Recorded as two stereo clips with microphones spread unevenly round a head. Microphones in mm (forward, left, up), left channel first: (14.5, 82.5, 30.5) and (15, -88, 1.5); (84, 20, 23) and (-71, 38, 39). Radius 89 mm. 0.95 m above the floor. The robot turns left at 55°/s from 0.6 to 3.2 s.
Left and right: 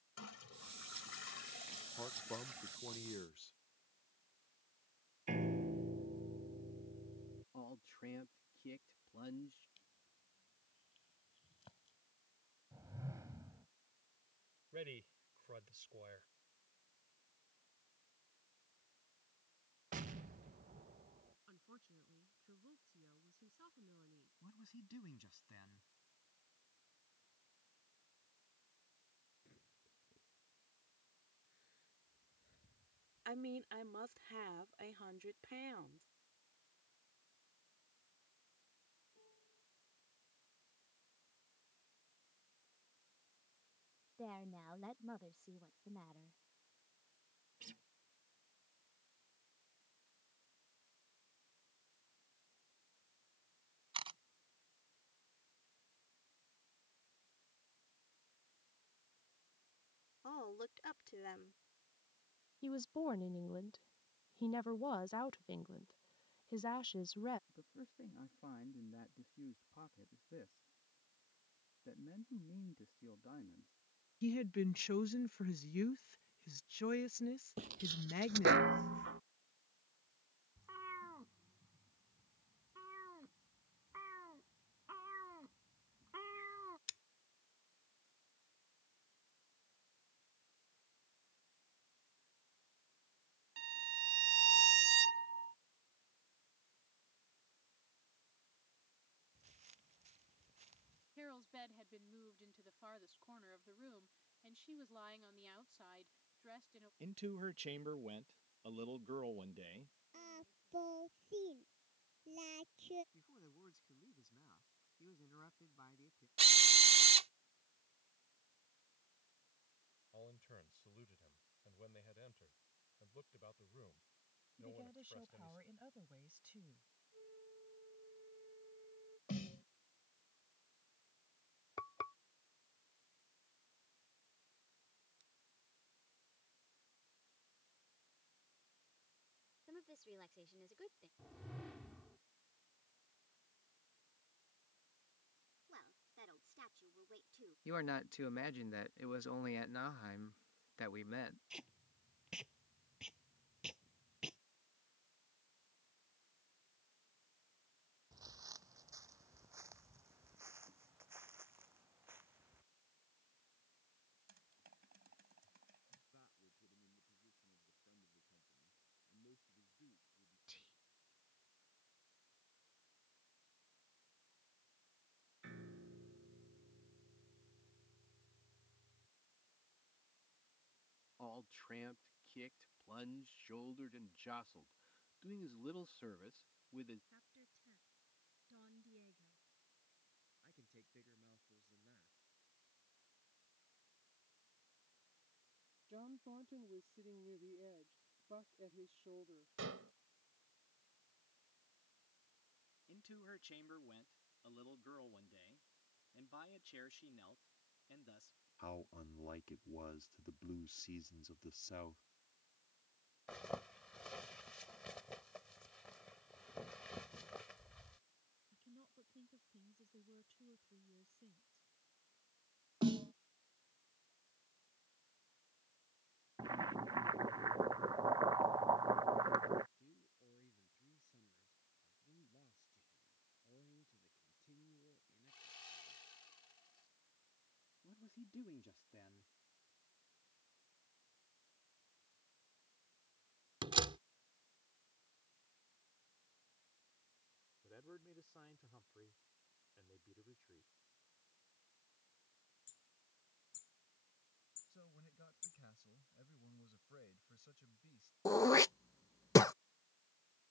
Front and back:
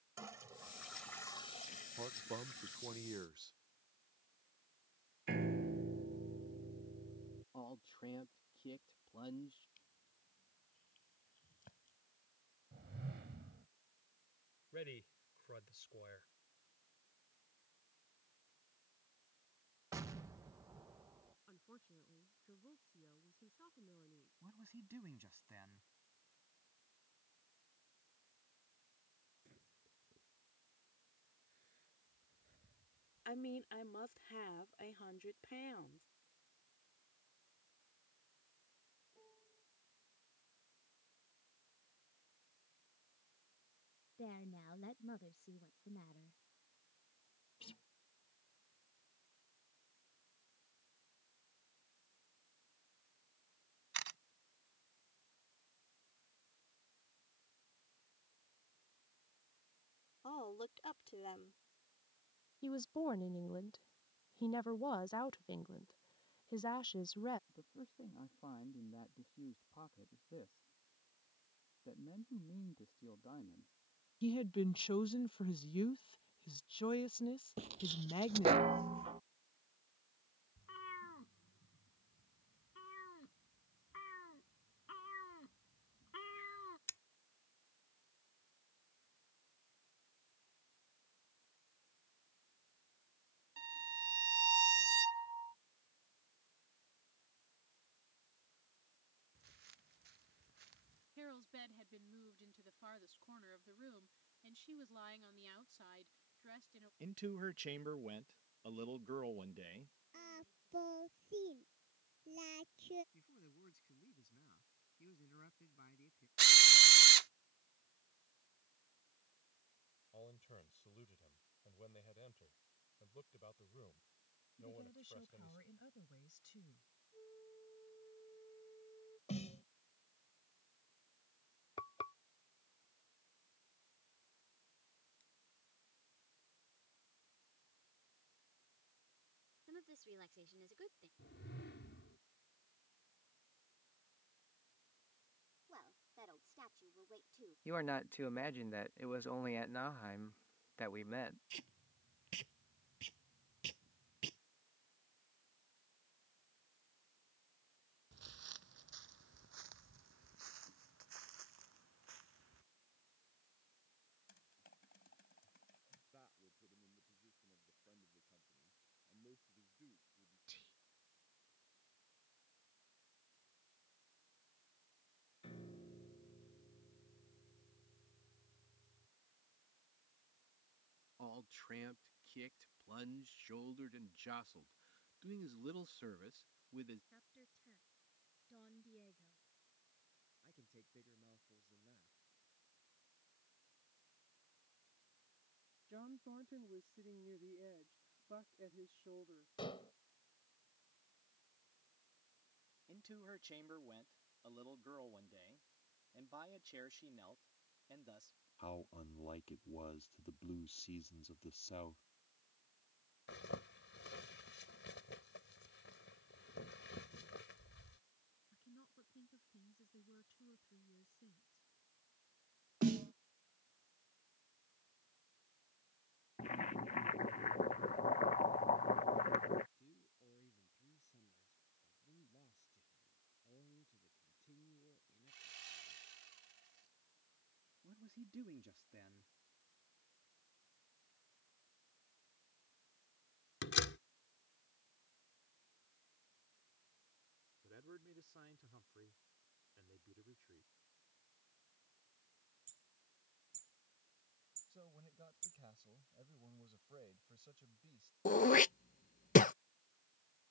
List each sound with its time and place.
0.2 s a toilet flushing: 100° left; by 2.8 s 20° right
2.0 s a man speaking: 165° right; by 3.5 s 130° left
5.3 s a piano: 145° right
7.5 s a man speaking: 50° left
9.8 s crushing: 30° left
12.7 s a whoosh: 170° right
14.7 s a man speaking: 45° right
19.9 s an explosion: 115° right
21.5 s a woman speaking: 90° right
24.4 s a man speaking: 95° left
29.4 s breathing: 135° left
33.2 s a woman speaking: 50° right
39.1 s a piano: 85° left
44.2 s a woman speaking: 5° right
47.6 s a guitar: 60° right
53.9 s a camera shutter: 155° right
60.2 s a woman speaking: 50° left
62.6 s a woman speaking: 25° left
67.5 s a man speaking: 45° left
74.2 s a woman speaking: 50° left
77.6 s footsteps: 145° right; by 79.2 s 125° right
80.6 s a cat meowing: 15° right
86.9 s scissors: 70° left
93.6 s a violin: 120° right
99.3 s footsteps: 145° right; by 101.1 s 150° right
101.2 s a woman speaking: 175° right
107.0 s a man speaking: 140° right
110.1 s singing: 145° right
113.1 s a man speaking: 20° left
116.4 s a drill: 150° right
120.1 s a man speaking: 45° left
124.6 s a woman speaking: 5° right
127.1 s a flute: 80° right
129.3 s a snare drum: 45° left
131.8 s frying: 50° left
135.2 s scissors: 90° right
139.7 s a woman speaking: straight behind
141.2 s a whoosh: straight ahead
145.7 s a woman speaking: 115° right
147.7 s a man speaking: 70° left
151.5 s tape being pulled: straight behind
158.1 s footsteps: 165° right; by 162.6 s 170° right
164.3 s typing on a keyboard: 50° right
166.1 s a man speaking: 90° left
170.5 s whispering: 170° right
175.4 s a piano: 70° right
181.2 s a man speaking: straight behind
187.1 s a woman speaking: 95° right
190.4 s a man speaking: 130° right
195.9 s a woman speaking: 145° right
199.6 s dishes clattering: 75° right
202.9 s a man speaking: 105° left
208.6 s a man speaking: 40° left
213.3 s a zipper: 5° left
218.5 s a woman speaking: 30° right
222.8 s a snare drum: 145° right
226.4 s boiling: 35° right
229.8 s a man speaking: 40° left
235.3 s sawing: 160° left
237.8 s a man speaking: 155° left
243.6 s a door slam: 25° right
247.6 s a man speaking: 175° left
252.7 s hammering: 125° left
254.7 s a man speaking: 115° left
258.2 s throat clearing: 15° left